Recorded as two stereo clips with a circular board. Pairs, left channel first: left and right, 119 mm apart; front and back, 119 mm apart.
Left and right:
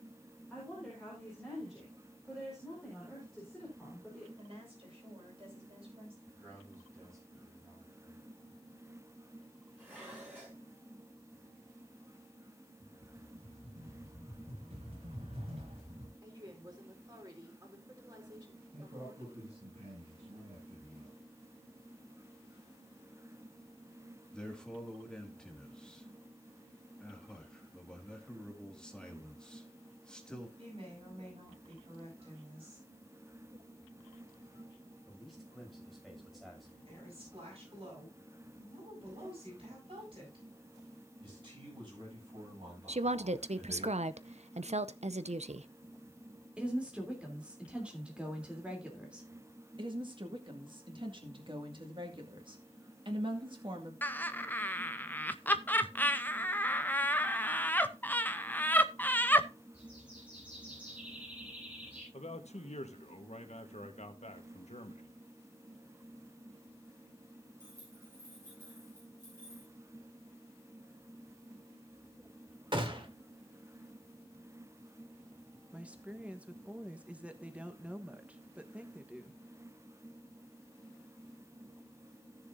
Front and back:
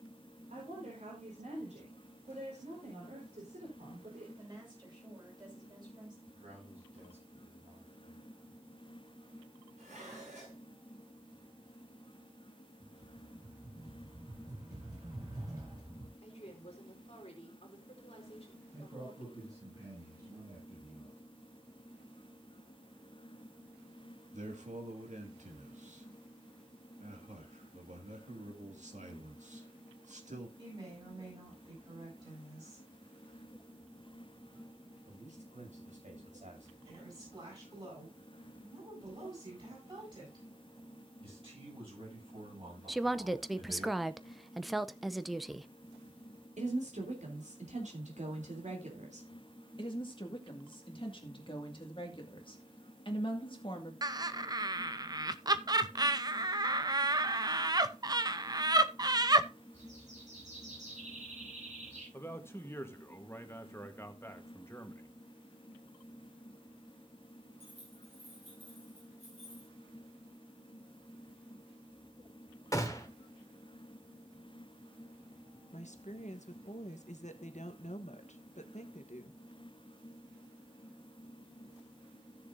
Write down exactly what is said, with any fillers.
I wonder how he's managing, for there is nothing on earth to sit upon but the... The master, sure, does his best for us. Ground is best for Adrian was an authority on the fertilization of There followed emptiness, a hush of unutterable silence, still... You may or may not be correct in this. The least glimpse of the space would satisfy. There is splash below. No one below seemed to have felt it. His tea was ready for him on the... She wanted it to be prescribed, and felt as a duty. It is Mister Wickham's intention to go into the regulars. It is Mister Wickham's intention to go into the regulars. And among his former... About two years ago, right after I got back from Germany. My experience with boys is that they don't know much, but think they do.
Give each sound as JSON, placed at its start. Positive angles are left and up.
{"t": 0.5, "sound": "a woman speaking", "azimuth_deg": 180, "distance_m": 4.5}
{"t": 4.4, "sound": "a woman speaking", "azimuth_deg": -130, "distance_m": 6.0}
{"t": 6.3, "sound": "a man speaking", "azimuth_deg": -150, "distance_m": 7.5}
{"t": 9.8, "sound": "dishes clattering", "azimuth_deg": -165, "distance_m": 7.0}
{"t": 12.8, "sound": "a rattle", "azimuth_deg": -120, "distance_m": 4.5}
{"t": 16.2, "sound": "a woman speaking", "azimuth_deg": -30, "distance_m": 3.0}
{"t": 18.7, "sound": "a man speaking", "azimuth_deg": -120, "distance_m": 6.5}
{"t": 24.3, "sound": "a man speaking", "azimuth_deg": 175, "distance_m": 2.0}
{"t": 30.6, "sound": "a woman speaking", "azimuth_deg": -135, "distance_m": 8.0}
{"t": 35.1, "sound": "a man speaking", "azimuth_deg": 180, "distance_m": 6.5}
{"t": 36.9, "sound": "a woman speaking", "azimuth_deg": -135, "distance_m": 8.0}
{"t": 41.2, "sound": "a man speaking", "azimuth_deg": -140, "distance_m": 8.0}
{"t": 42.9, "sound": "a woman speaking", "azimuth_deg": -90, "distance_m": 0.6}
{"t": 46.6, "sound": "a woman speaking", "azimuth_deg": -170, "distance_m": 3.0}
{"t": 49.8, "sound": "a woman speaking", "azimuth_deg": -45, "distance_m": 2.0}
{"t": 54.0, "sound": "laughter", "azimuth_deg": 155, "distance_m": 0.6}
{"t": 59.7, "sound": "a bird", "azimuth_deg": -170, "distance_m": 9.5}
{"t": 62.1, "sound": "a man speaking", "azimuth_deg": 70, "distance_m": 1.4}
{"t": 67.6, "sound": "keys jangling", "azimuth_deg": -155, "distance_m": 8.0}
{"t": 72.7, "sound": "a gunshot", "azimuth_deg": -55, "distance_m": 1.3}
{"t": 75.7, "sound": "a woman speaking", "azimuth_deg": -10, "distance_m": 1.2}